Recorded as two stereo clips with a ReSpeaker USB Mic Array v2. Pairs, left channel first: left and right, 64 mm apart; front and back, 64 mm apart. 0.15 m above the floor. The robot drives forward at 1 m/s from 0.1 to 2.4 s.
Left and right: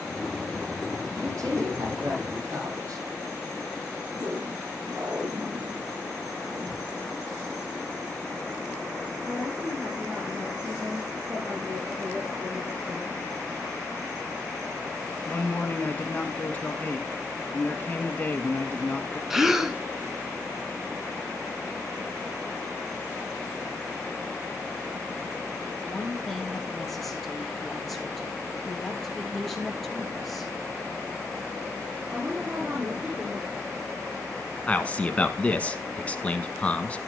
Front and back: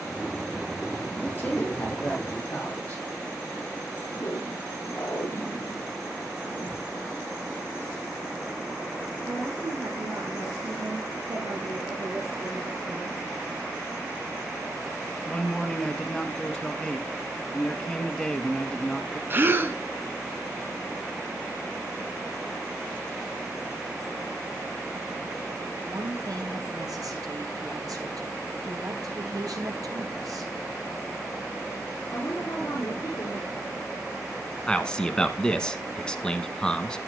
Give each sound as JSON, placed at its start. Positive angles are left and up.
{"t": 1.2, "sound": "a woman speaking", "azimuth_deg": -60, "distance_m": 7.0}
{"t": 4.1, "sound": "a whoosh", "azimuth_deg": -55, "distance_m": 9.0}
{"t": 9.3, "sound": "a woman speaking", "azimuth_deg": -160, "distance_m": 3.0}
{"t": 15.2, "sound": "a man speaking", "azimuth_deg": 70, "distance_m": 1.4}
{"t": 19.3, "sound": "a gasp", "azimuth_deg": -170, "distance_m": 1.3}
{"t": 25.8, "sound": "a woman speaking", "azimuth_deg": 175, "distance_m": 4.5}
{"t": 32.1, "sound": "a woman speaking", "azimuth_deg": -35, "distance_m": 4.5}
{"t": 34.7, "sound": "a man speaking", "azimuth_deg": 60, "distance_m": 1.2}